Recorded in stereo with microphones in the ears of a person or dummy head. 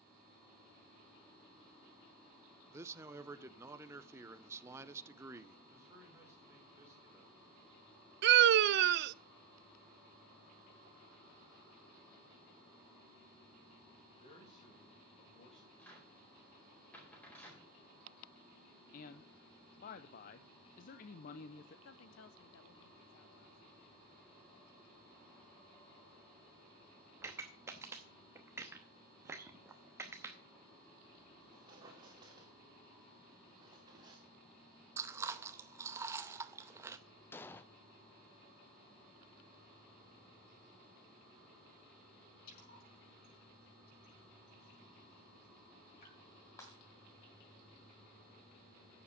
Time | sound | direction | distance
2.7 | a man speaking | 15° right (ahead or behind) | 0.6 m
5.7 | a man speaking | 15° right (ahead or behind) | 4 m
8.2 | a scream | 65° right (ahead or behind) | 0.6 m
14.1 | a man speaking | 40° left (ahead or behind) | 5.5 m
15.8 | a cupboard door | 10° left (ahead or behind) | 4.5 m
18.9 | a man speaking | 45° left (ahead or behind) | 0.7 m
21.9 | a woman speaking | 80° left | 1.0 m
27.2 | a pop | 15° right (ahead or behind) | 0.8 m
31.4 | a squeak | 25° right (ahead or behind) | 2.5 m
35.0 | chewing | 20° right (ahead or behind) | 0.6 m
37.3 | an explosion | 15° left (ahead or behind) | 0.6 m
42.5 | a splash | 50° left (ahead or behind) | 5.5 m
46.6 | breaking glass | 15° left (ahead or behind) | 1.3 m